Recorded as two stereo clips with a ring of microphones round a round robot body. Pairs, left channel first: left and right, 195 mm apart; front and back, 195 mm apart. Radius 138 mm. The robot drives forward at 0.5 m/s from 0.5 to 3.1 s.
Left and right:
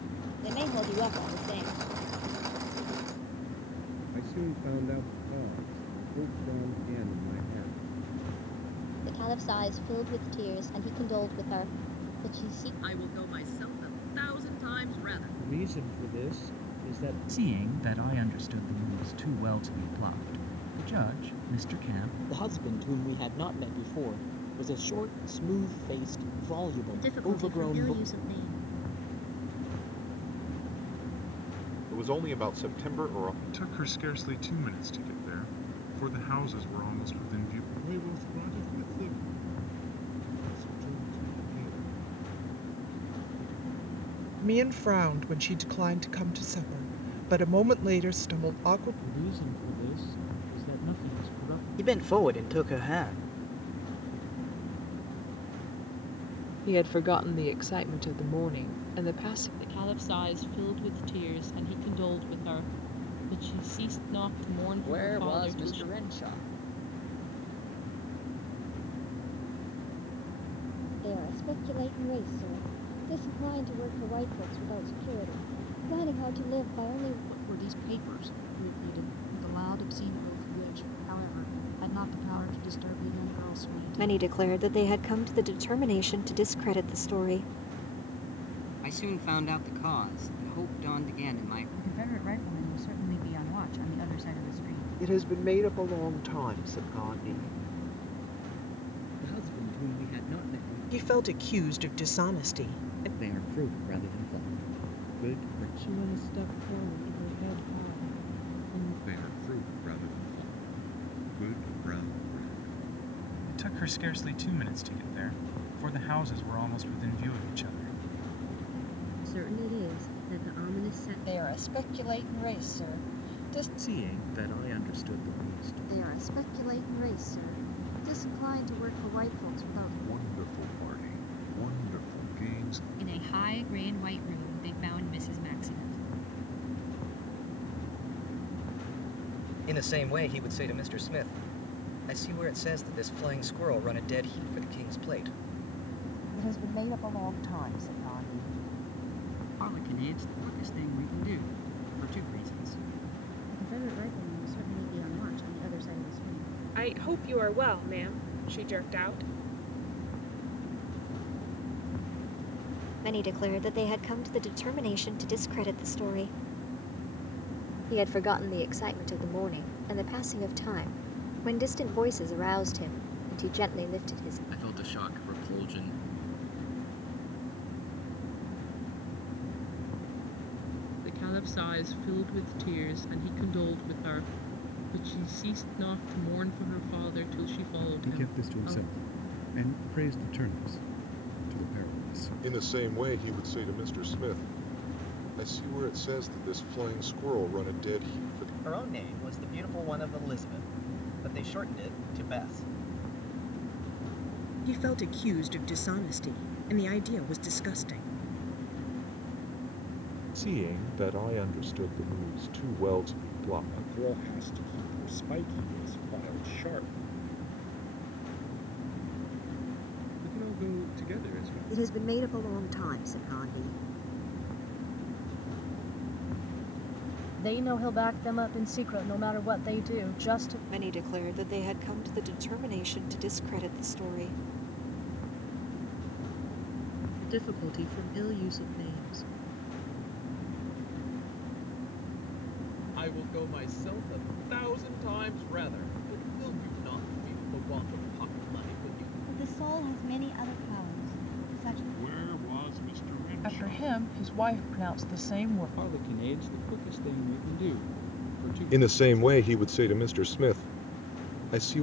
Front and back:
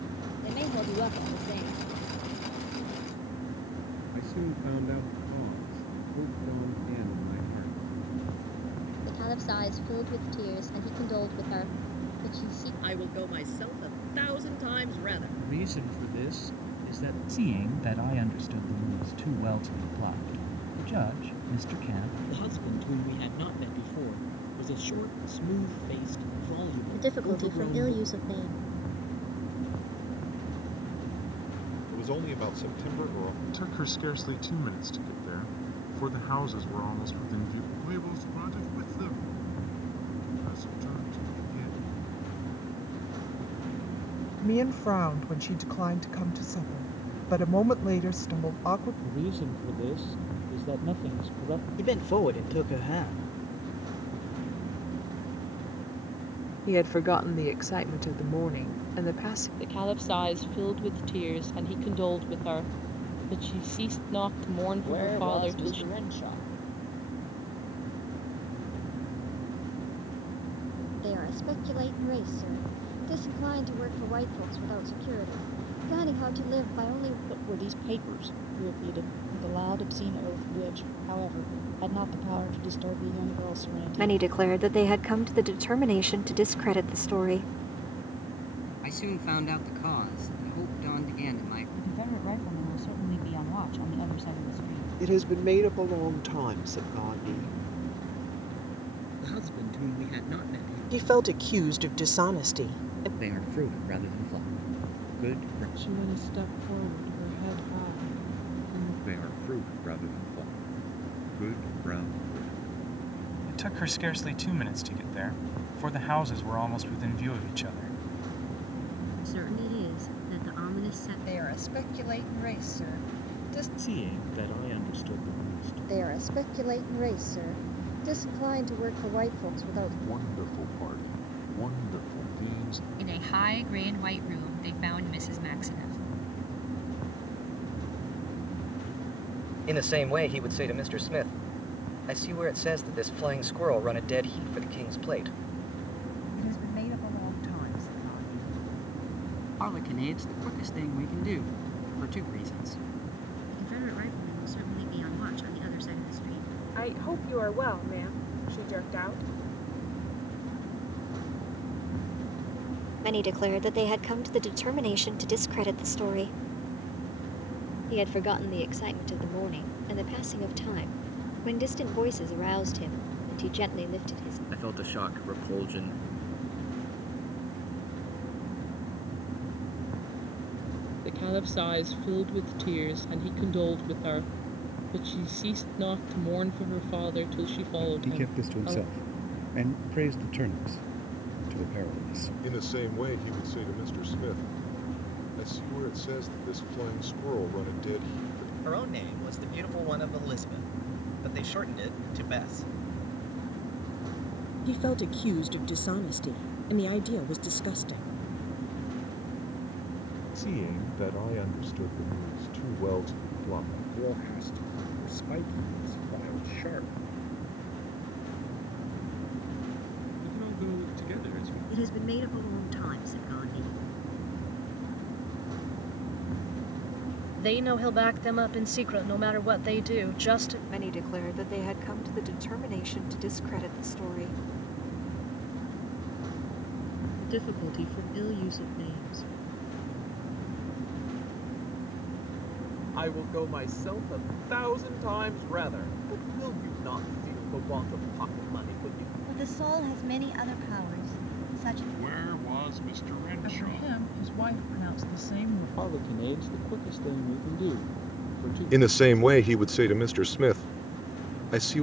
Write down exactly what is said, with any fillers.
They may hold you up all the same. I soon found out the cause, hope dawned again in my heart. The Caliph's eyes filled with tears, and he condoled with her, but she seeked... I will go myself a thousand times rather. The reason for this is that... Seeing that I understood the rules too well to reply, the judge, Mister Camp... The husband, whom we had not met before, was a short, smooth-faced, voluble, difficulty overgrown... Difficulty from ill use of name. It was only about September or... It took her scarcely two minutes to get there, for the houses were almost within view. We will spread it with them. Mian frowned when she declined to come to supper, but a moment later stumbled awkwardly. The reason for this is that nothing is corrupt. He bent forward and took her hand. He had forgotten the excitement of the morning and the passing. The Caliph's eyes filled with tears, and he condoled with her, but she ceased not to mourn for Where her father. Where was Mister Renshaw? They are a speculating race, sir. Disinclined to work for white folks without security, planning how to live by only... What were these papers? He repeated, with a loud, obscene oath which, however, had not the power to disturb the young girl's serenity. Many declared that they had come to the determination to discredit the story. I soon found out the cause, and hope dawned again in my... The Confederate riflemen will certainly be on watch on the other side of the stream. It has been made up a long time, Sapradi. The husband whom we had not met before. He felt accused of dishonesty. They are fruit rather than flower. Good... She went a step forward, her head high. And they are fruit rather than flower. Good brown bread. It took her scarcely two minutes to get there, for the houses were almost within view of each other. Certain it is that the ominous... They are a speculating race, sir. Dis Seeing that I understood the rules. They are a speculating race, sir. Disinclined to work for white folks without... Wonderful party. Wonderful games. In a high gray and white room, they found Missus Maxineff. In the same way, he would say to Mister Smith, I see where it says that this flying squirrel run a dead heat for the King's plate. It has been made up a long time, said Gandhi. Harlequinade's the quickest thing we can do, for two reasons. The Confederate riflemen will certainly be on watch on the other side of the stream. I hope you are well, ma'am, she jerked out. Many declared that they had come to the determination to discredit the story. He had forgotten the excitement of the morning and the passing of time, when distant voices aroused him, and he gently lifted his... I felt a shock of repulsion. The Caliph's eyes filled with tears, and he condoled with her, but she ceased not to mourn for her father till she followed he him. He kept this to himself, oh. and praised the turnips to the peril of his... In the same way, he would say to Mister Smith, I see where it says that this flying squirrel run a dead heat for the... Her own name was the beautiful one of Elizabeth, but they shortened it to Bess. He felt accused of dishonesty, and the idea was disgusting. Seeing that I understood the rules too well to be blunt. A girl has to keep her spiky ears filed sharp. We can all go together as well. It has been made up a long time, said Gandhi. They know he'll back them up in secret no matter what they do, just... Many declared that they had come to the determination to discredit the story. The difficulty from ill use of names. I will go myself a thousand times rather. But will you not feel the want of pocket money when you... But the soul has many other powers, such as... Where was Mister Renshaw? After him, his wife pronounced the same word. Harlequinade's the quickest thing we can do. For two In the same way, he would say to Mister Smith, I see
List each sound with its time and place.
0.4 s a woman speaking: 35° left; by 1.9 s 40° left
4.1 s a man speaking: 145° right
9.1 s a woman speaking: 40° left
12.8 s a woman speaking: 130° left
15.4 s a man speaking: 160° right
17.3 s a man speaking: 120° right
22.3 s a man speaking: 20° left
26.9 s a woman speaking: 110° left
31.9 s a man speaking: 15° right
33.4 s a man speaking: 65° left
37.7 s a man speaking: 155° right
44.4 s a woman speaking: 75° right
49.0 s a man speaking: 125° left
51.8 s a man speaking: 5° right
56.7 s a woman speaking: 55° left
59.6 s a woman speaking: 85° left
64.8 s a man speaking: 50° left
71.0 s a woman speaking: 160° left
77.3 s a woman speaking: 125° left
84.0 s a woman speaking: 105° left
88.8 s a man speaking: 40° left
91.8 s a woman speaking: 55° left
95.0 s a woman speaking: 170° left
99.2 s a man speaking: 150° left
100.9 s a woman speaking: 115° left
103.2 s a man speaking: 150° left
105.8 s a woman speaking: 150° left
109.0 s a man speaking: 80° left
113.5 s a man speaking: 90° left
119.2 s a woman speaking: 150° right
121.3 s a woman speaking: 30° left
123.8 s a man speaking: 55° left
125.9 s a woman speaking: 135° left
130.0 s a man speaking: 65° left
133.0 s a woman speaking: 150° left
139.7 s a man speaking: 100° left
146.4 s a woman speaking: 20° left
149.6 s a man speaking: 90° left
153.5 s a woman speaking: 165° right
156.8 s a woman speaking: 70° right
163.0 s a woman speaking: 140° left
167.9 s a woman speaking: 25° left
174.5 s a man speaking: 100° left
181.1 s a woman speaking: 120° left
187.8 s a man speaking: 130° left
192.4 s a man speaking: 45° right
198.7 s a man speaking: 175° left
204.7 s a woman speaking: 65° left
210.3 s a man speaking: 45° right
213.7 s a man speaking: 40° left
220.2 s a man speaking: 145° right
221.7 s a woman speaking: 15° left
227.4 s a woman speaking: 165° left
230.7 s a woman speaking: 80° right
237.2 s a woman speaking: 50° left
242.9 s a woman speaking: 110° left
249.3 s a woman speaking: 155° left
251.9 s a man speaking: 150° left
253.4 s a woman speaking: 5° left
255.8 s a man speaking: 70° left
258.7 s a man speaking: 90° left